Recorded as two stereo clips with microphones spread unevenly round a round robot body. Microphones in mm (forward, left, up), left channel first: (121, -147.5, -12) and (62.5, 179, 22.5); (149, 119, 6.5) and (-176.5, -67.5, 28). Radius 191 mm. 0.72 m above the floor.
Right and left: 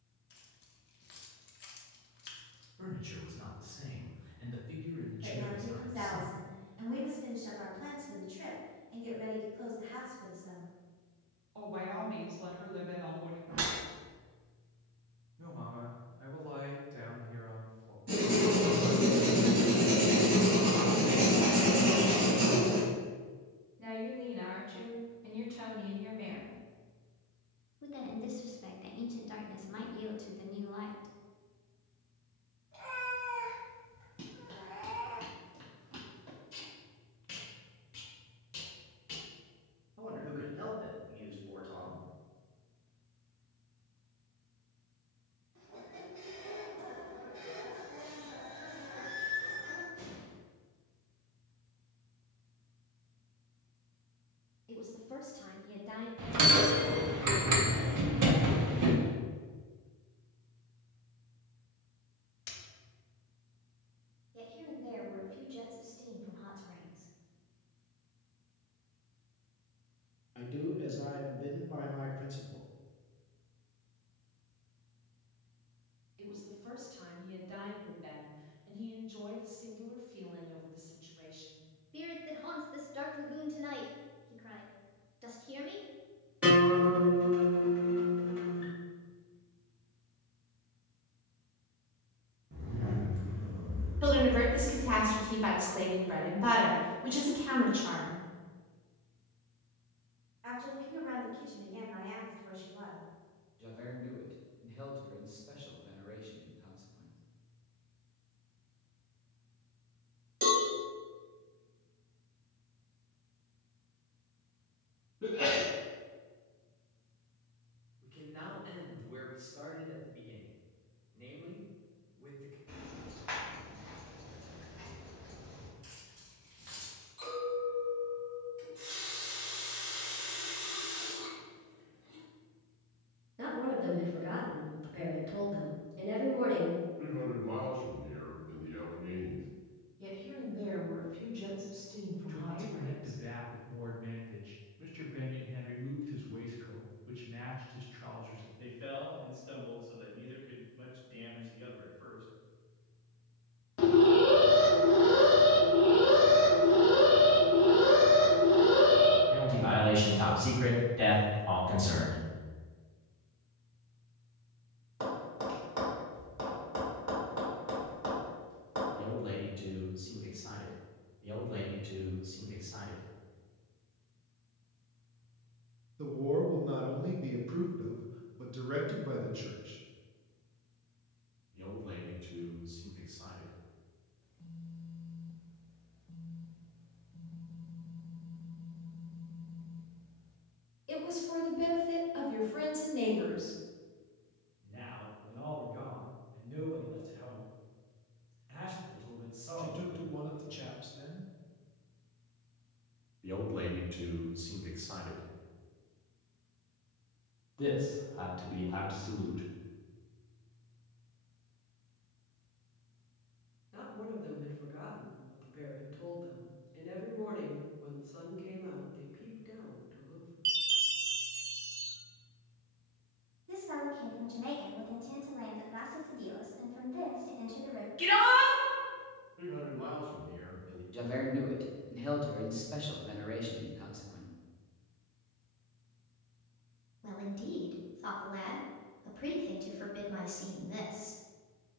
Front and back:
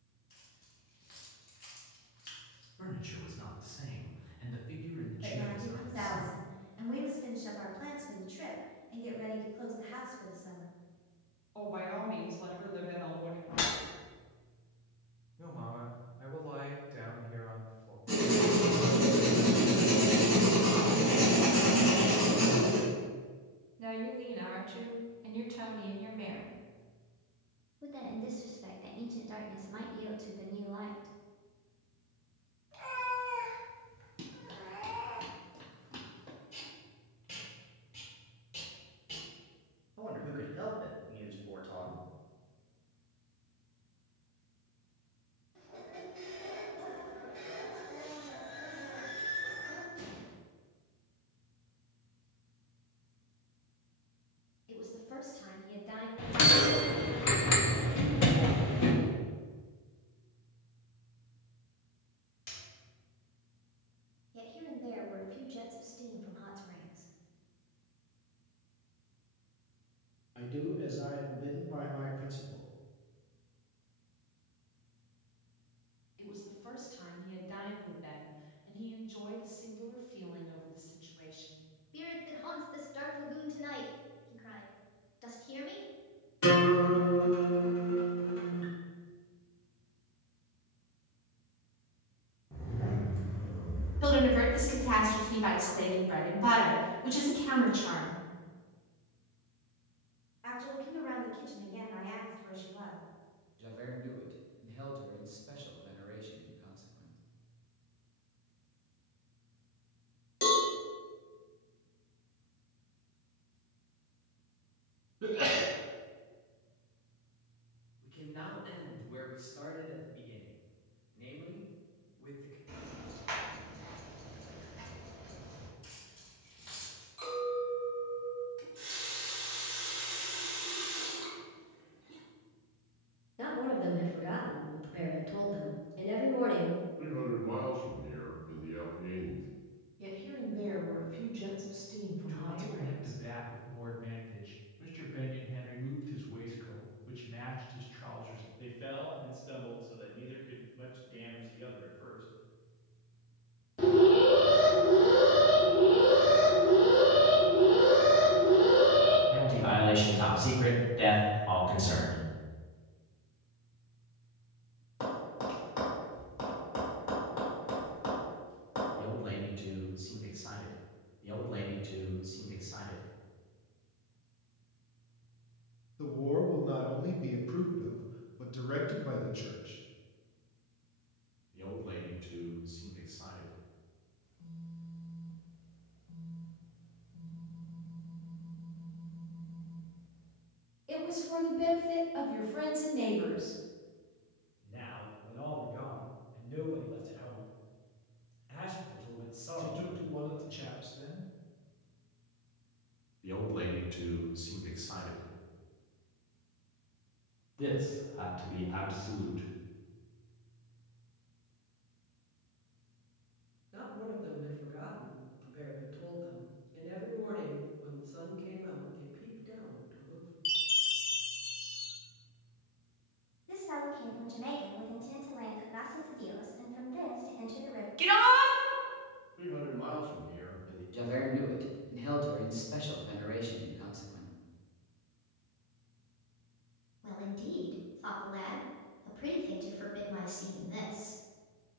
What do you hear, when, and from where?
0.3 s keys jangling: 30° right, 0.7 m
2.8 s a man speaking: 60° left, 1.4 m
5.2 s a woman speaking: 125° left, 1.8 m
11.6 s a woman speaking: 115° left, 1.2 m
13.5 s a whoosh: 45° left, 0.5 m
15.4 s a man speaking: 120° left, 0.8 m
18.1 s writing: 115° left, 1.7 m
23.8 s a woman speaking: 165° left, 1.0 m
27.8 s a woman speaking: 70° right, 0.6 m
32.7 s a cat meowing: 155° left, 1.3 m
34.2 s running footsteps: 165° left, 1.0 m; by 36.4 s 105° left, 1.8 m
36.5 s tape being pulled: 40° right, 0.9 m
40.0 s a man speaking: 160° left, 0.6 m
45.5 s a squeak: 120° left, 0.7 m
50.0 s an explosion: 150° left, 1.4 m
54.7 s a woman speaking: 5° right, 0.6 m
56.2 s a bell: 70° left, 0.7 m
62.5 s a dropped coin: 30° right, 0.5 m
64.3 s a woman speaking: 155° left, 1.0 m
70.3 s a man speaking: 30° right, 0.9 m
76.2 s a woman speaking: 60° left, 1.2 m
81.9 s a woman speaking: 25° left, 0.9 m
86.4 s a guitar: 10° left, 1.4 m
92.5 s a zipper: 95° left, 0.8 m
94.0 s a woman speaking: 10° left, 1.3 m
100.4 s a woman speaking: 110° left, 1.8 m
103.6 s a man speaking: 165° right, 0.7 m
110.4 s a cowbell: 80° left, 0.6 m
115.2 s a sneeze: 170° right, 1.0 m
118.0 s a man speaking: 15° left, 1.4 m
122.7 s ticking: 165° right, 1.1 m
125.8 s keys jangling: 105° left, 1.4 m
127.2 s a clink: 140° left, 1.5 m
128.6 s a running tap: 150° left, 1.3 m
133.4 s a woman speaking: 75° left, 1.1 m
137.0 s a man speaking: 90° left, 1.5 m
140.0 s a woman speaking: 150° left, 1.8 m
142.3 s a man speaking: 65° left, 1.1 m
148.6 s a man speaking: 105° left, 1.8 m
153.8 s an alarm: 40° right, 0.6 m
159.3 s a man speaking: 105° left, 1.8 m
165.0 s tapping: 65° left, 1.2 m
168.9 s a man speaking: 40° right, 1.0 m
171.2 s a man speaking: 110° left, 2.0 m
176.0 s a man speaking: 55° left, 0.5 m
181.5 s a man speaking: 95° left, 2.0 m
184.2 s a phone buzzing: 5° left, 0.7 m
190.9 s a woman speaking: 60° right, 1.0 m
194.6 s a man speaking: 75° left, 1.5 m
199.6 s a man speaking: 25° right, 1.1 m
203.2 s a man speaking: 15° left, 0.9 m
207.6 s a man speaking: 20° right, 0.9 m
213.7 s a woman speaking: 75° right, 1.2 m
220.4 s a chime: 80° left, 0.5 m
223.5 s a woman speaking: 55° left, 1.0 m
228.0 s a shout: 170° left, 1.0 m
229.4 s a man speaking: 85° left, 1.8 m
230.9 s a man speaking: 5° left, 0.9 m
237.0 s a woman speaking: 25° right, 1.1 m